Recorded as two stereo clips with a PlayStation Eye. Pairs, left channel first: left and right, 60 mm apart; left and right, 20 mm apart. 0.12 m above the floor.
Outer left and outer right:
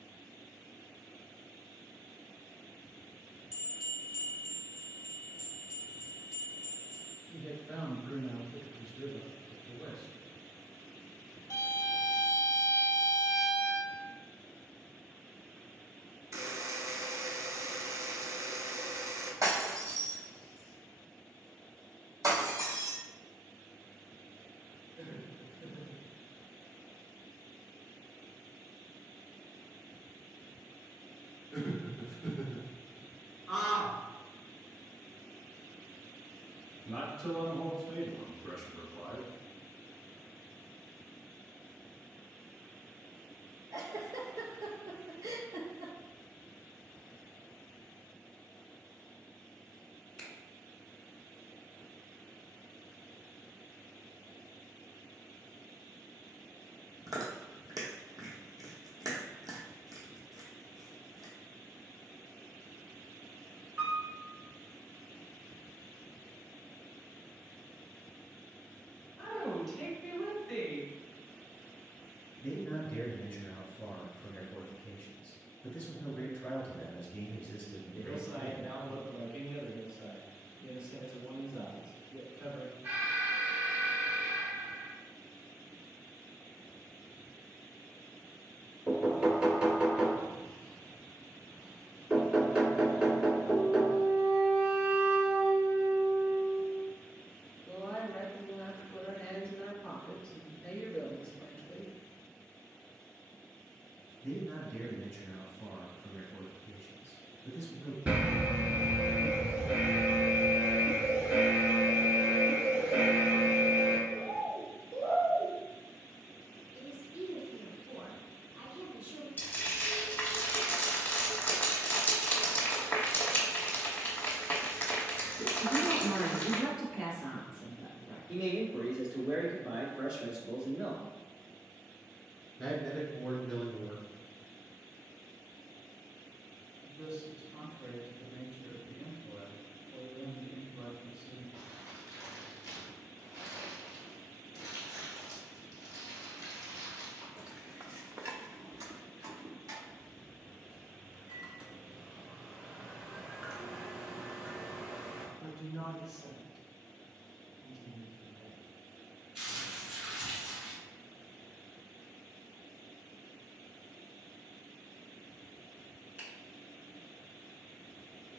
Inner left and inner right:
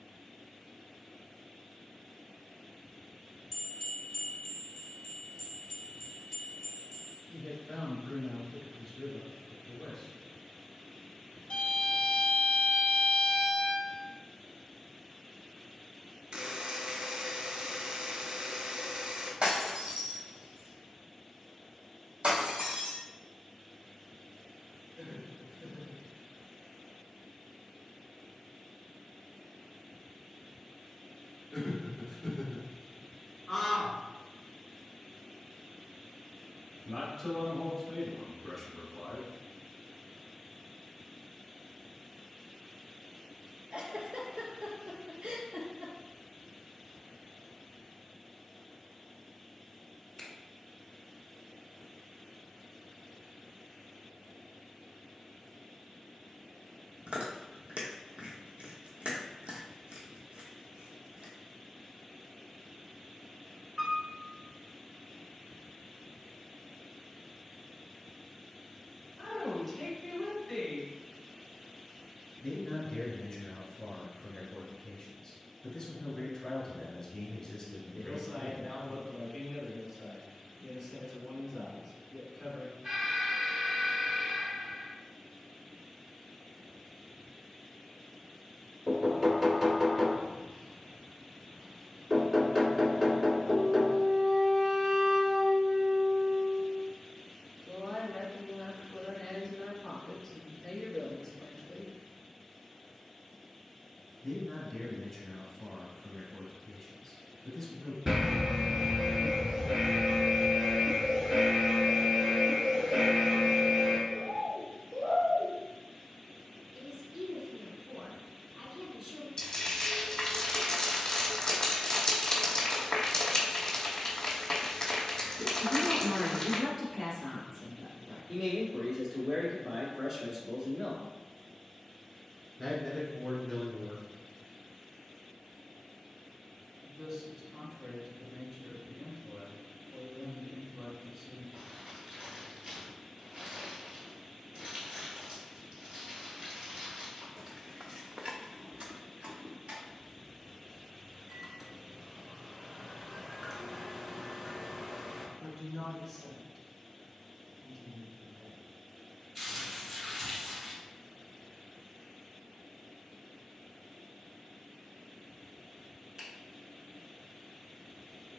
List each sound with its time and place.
3.5 s a bell: 15° right (ahead or behind), 1.6 m
7.3 s a man speaking: centre (ahead or behind), 1.6 m
11.5 s a violin: 60° left (ahead or behind), 0.6 m
16.3 s a buzzer: 55° right (ahead or behind), 0.6 m
19.4 s breaking glass: 65° right (ahead or behind), 1.7 m
25.0 s laughter: 45° right (ahead or behind), 1.7 m
31.5 s laughter: centre (ahead or behind), 1.2 m
33.5 s a scream: centre (ahead or behind), 1.2 m
36.9 s a man speaking: centre (ahead or behind), 1.5 m
43.7 s a giggle: 70° right (ahead or behind), 0.6 m
50.2 s a finger snap: 5° left (ahead or behind), 1.0 m
57.1 s chewing: 80° right, 0.9 m
63.8 s a piano: 30° right (ahead or behind), 1.4 m
69.2 s a woman speaking: 5° left (ahead or behind), 1.4 m
72.4 s a man speaking: 20° left (ahead or behind), 1.3 m
77.9 s a man speaking: 20° right (ahead or behind), 1.2 m
82.8 s an alarm: 35° right (ahead or behind), 1.4 m
88.9 s knocking: 15° right (ahead or behind), 1.4 m
93.5 s a flute: 35° right (ahead or behind), 1.0 m
97.7 s a woman speaking: 20° left (ahead or behind), 1.3 m
104.2 s a man speaking: centre (ahead or behind), 1.5 m
108.1 s an alarm: 25° right (ahead or behind), 1.2 m
114.1 s a bird: 20° right (ahead or behind), 1.2 m
116.8 s a woman speaking: 25° right (ahead or behind), 1.1 m
119.4 s frying: 30° left (ahead or behind), 0.9 m
125.6 s a woman speaking: 10° right (ahead or behind), 1.4 m
128.3 s a man speaking: 20° right (ahead or behind), 1.4 m
132.6 s a man speaking: 5° left (ahead or behind), 1.1 m
136.8 s a man speaking: 20° right (ahead or behind), 1.3 m
141.5 s crumpling: 55° right (ahead or behind), 1.6 m
147.4 s footsteps: 20° right (ahead or behind), 0.9 m; by 149.8 s 90° right, 1.4 m
149.9 s a microwave: 20° right (ahead or behind), 1.0 m
155.4 s a woman speaking: 5° right (ahead or behind), 1.1 m
159.3 s crumpling: 10° right (ahead or behind), 1.8 m
166.2 s a finger snap: 35° right (ahead or behind), 1.0 m